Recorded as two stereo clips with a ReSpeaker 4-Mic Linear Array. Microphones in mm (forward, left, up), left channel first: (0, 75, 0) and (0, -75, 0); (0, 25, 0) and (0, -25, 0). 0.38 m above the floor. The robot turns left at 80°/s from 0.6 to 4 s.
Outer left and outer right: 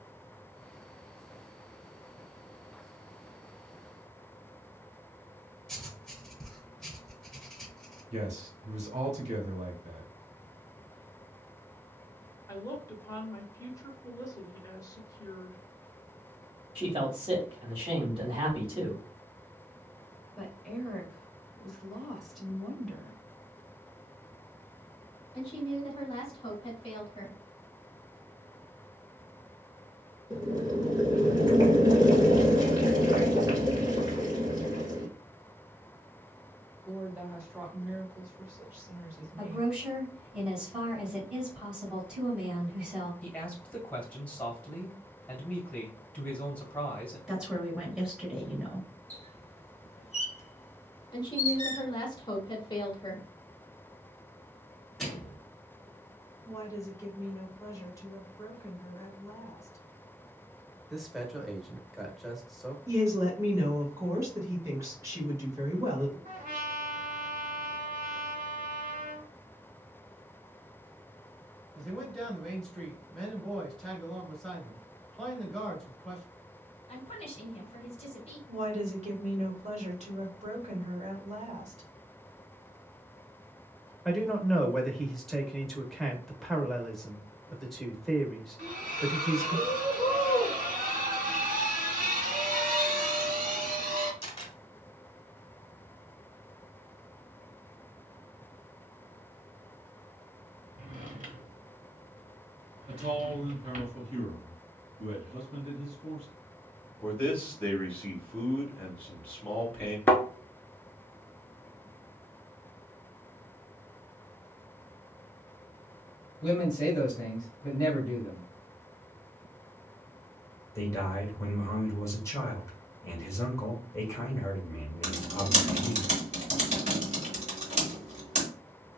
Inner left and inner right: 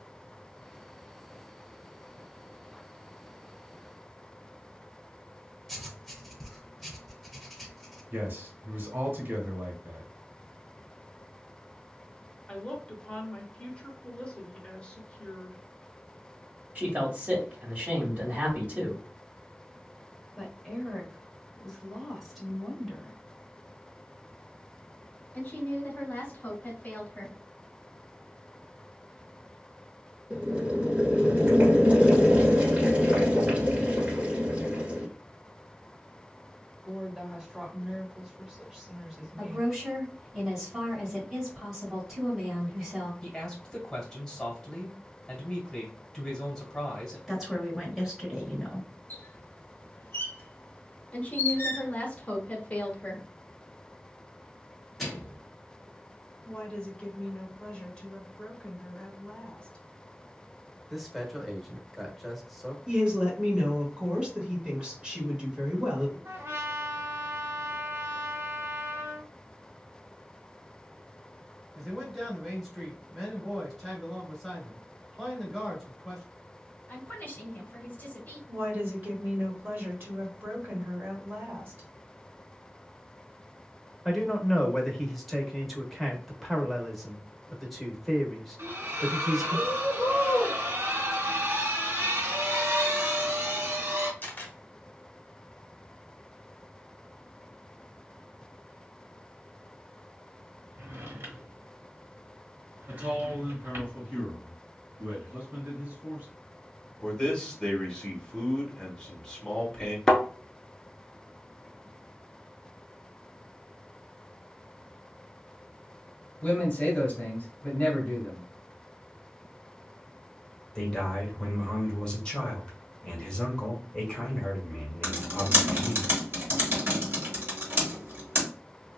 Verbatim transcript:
Yes, it was altogether like that. I looked upon my future felicity as secured. She felt sick and ashamed and happy, too. But Eric was lost in wonder. And she knew that her last hope had failed her. Lord, thou hast wrought miracles for such sinners as me. A brochure in as far as it is possible to a man who saw. He asked the question softly and meekly, to his own surprise. That's where we went yesterday, you know. And she knew that her last hope had failed her. Why does it give me no pleasure to have broken her at last? This federal agent got just so... He has let me know, of course, that he thinks she would do very well. As they went down the main street, men and boys tagged along beside them, plying the guards with questions. I'm punishing him for his disobedience. Why does it give me no pleasure to have broken her at last? I do not know whether he has taken into account the parallelism of the two theories, but it is... A tall and powerful hero who had husbanded his forces. For this they received food and some small pancakes. Women say those things, but never do them. They died when Muhammad was a child, and his uncle, a kind-hearted man named Abu Mahdi.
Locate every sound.
5.7 s writing: 5° left (ahead or behind), 0.8 m
8.1 s a man speaking: 50° right (ahead or behind), 1.4 m
12.5 s a woman speaking: 25° left (ahead or behind), 0.9 m
16.8 s a man speaking: 35° right (ahead or behind), 1.9 m
20.4 s a woman speaking: centre (ahead or behind), 1.2 m
25.3 s a woman speaking: 30° left (ahead or behind), 1.5 m
30.3 s boiling: 25° right (ahead or behind), 1.4 m
36.9 s a woman speaking: 15° right (ahead or behind), 1.8 m
39.4 s a woman speaking: 5° right (ahead or behind), 1.9 m
43.2 s a man speaking: 10° left (ahead or behind), 1.8 m
47.3 s a woman speaking: 5° right (ahead or behind), 1.4 m
49.1 s a squeak: 45° left (ahead or behind), 0.7 m
51.1 s a woman speaking: 30° left (ahead or behind), 1.0 m
55.0 s a microwave: 5° left (ahead or behind), 1.4 m
56.4 s a woman speaking: 20° left (ahead or behind), 1.2 m
60.9 s a man speaking: centre (ahead or behind), 1.0 m
62.9 s a woman speaking: 20° right (ahead or behind), 1.5 m
66.2 s a trumpet: 65° right (ahead or behind), 1.0 m
71.8 s a man speaking: 5° left (ahead or behind), 1.3 m
76.9 s a woman speaking: 40° left (ahead or behind), 1.3 m
78.5 s a woman speaking: 50° right (ahead or behind), 1.2 m
84.0 s a man speaking: centre (ahead or behind), 0.9 m
88.6 s a splash: 60° right (ahead or behind), 1.1 m
94.2 s a camera shutter: 40° left (ahead or behind), 1.3 m
100.7 s a drawer: 60° right (ahead or behind), 1.0 m
102.9 s a man speaking: 40° right (ahead or behind), 2 m
107.0 s a man speaking: 10° left (ahead or behind), 1.6 m
110.1 s a thud: 10° left (ahead or behind), 0.7 m
116.4 s a man speaking: 30° left (ahead or behind), 1.3 m
120.8 s a man speaking: 20° left (ahead or behind), 1.4 m
125.0 s typing on a keyboard: 50° right (ahead or behind), 1.0 m